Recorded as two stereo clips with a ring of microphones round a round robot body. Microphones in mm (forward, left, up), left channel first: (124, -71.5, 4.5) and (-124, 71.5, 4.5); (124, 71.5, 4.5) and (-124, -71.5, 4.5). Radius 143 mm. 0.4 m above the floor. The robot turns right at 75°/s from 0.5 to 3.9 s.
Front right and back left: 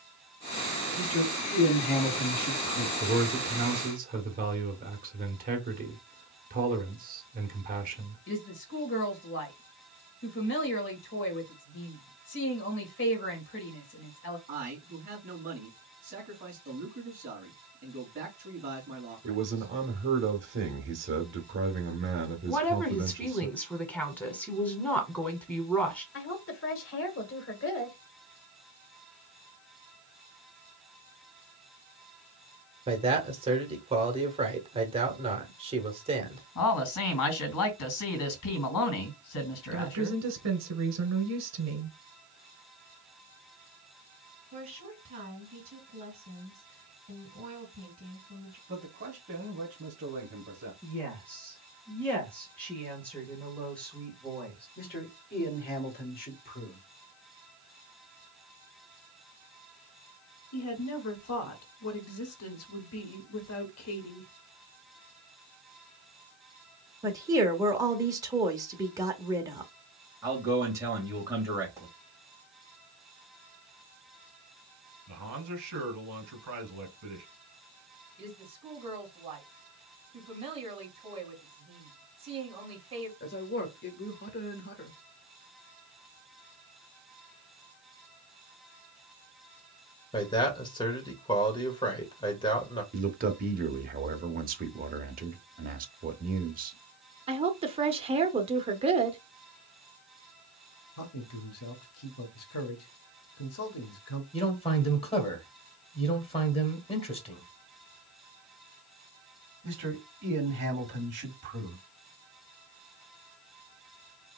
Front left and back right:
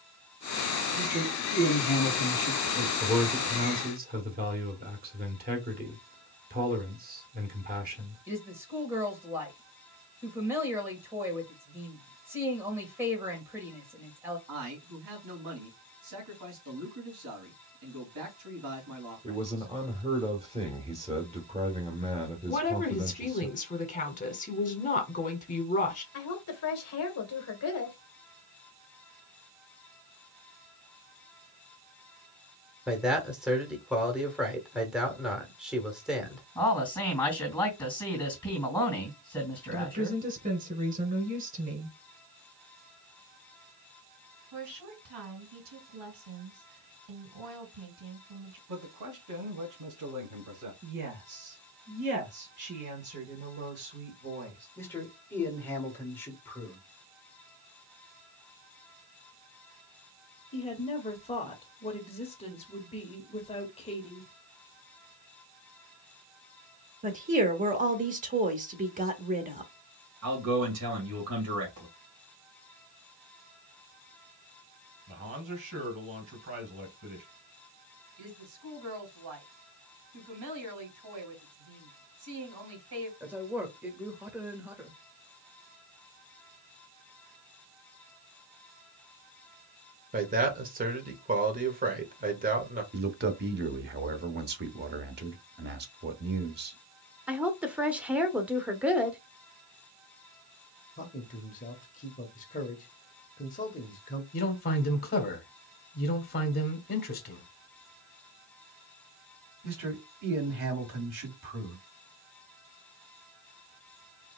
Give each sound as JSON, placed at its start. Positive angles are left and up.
{"t": 1.0, "sound": "a man speaking", "azimuth_deg": -15, "distance_m": 3.0}
{"t": 3.0, "sound": "a man speaking", "azimuth_deg": 115, "distance_m": 1.4}
{"t": 8.3, "sound": "a woman speaking", "azimuth_deg": -70, "distance_m": 1.9}
{"t": 14.5, "sound": "a man speaking", "azimuth_deg": -150, "distance_m": 2.5}
{"t": 19.2, "sound": "a man speaking", "azimuth_deg": 155, "distance_m": 1.0}
{"t": 22.5, "sound": "a woman speaking", "azimuth_deg": 50, "distance_m": 1.5}
{"t": 26.1, "sound": "a woman speaking", "azimuth_deg": 5, "distance_m": 1.3}
{"t": 32.9, "sound": "a man speaking", "azimuth_deg": 125, "distance_m": 1.0}
{"t": 36.5, "sound": "a man speaking", "azimuth_deg": -55, "distance_m": 3.0}
{"t": 39.7, "sound": "a woman speaking", "azimuth_deg": 155, "distance_m": 1.9}
{"t": 44.5, "sound": "a woman speaking", "azimuth_deg": -150, "distance_m": 3.0}
{"t": 48.7, "sound": "a man speaking", "azimuth_deg": -160, "distance_m": 2.0}
{"t": 50.8, "sound": "a woman speaking", "azimuth_deg": -115, "distance_m": 1.9}
{"t": 54.8, "sound": "a man speaking", "azimuth_deg": -45, "distance_m": 1.6}
{"t": 60.5, "sound": "a woman speaking", "azimuth_deg": -35, "distance_m": 1.2}
{"t": 67.0, "sound": "a woman speaking", "azimuth_deg": -145, "distance_m": 1.0}
{"t": 70.2, "sound": "a man speaking", "azimuth_deg": -130, "distance_m": 2.0}
{"t": 75.1, "sound": "a man speaking", "azimuth_deg": 165, "distance_m": 3.0}
{"t": 78.2, "sound": "a woman speaking", "azimuth_deg": -140, "distance_m": 2.5}
{"t": 83.2, "sound": "a man speaking", "azimuth_deg": -70, "distance_m": 1.1}
{"t": 90.1, "sound": "a man speaking", "azimuth_deg": -100, "distance_m": 1.3}
{"t": 92.9, "sound": "a man speaking", "azimuth_deg": -170, "distance_m": 1.0}
{"t": 97.3, "sound": "a woman speaking", "azimuth_deg": 135, "distance_m": 0.7}
{"t": 101.0, "sound": "a man speaking", "azimuth_deg": -25, "distance_m": 1.3}
{"t": 104.3, "sound": "a man speaking", "azimuth_deg": 20, "distance_m": 1.4}
{"t": 109.6, "sound": "a man speaking", "azimuth_deg": -160, "distance_m": 3.0}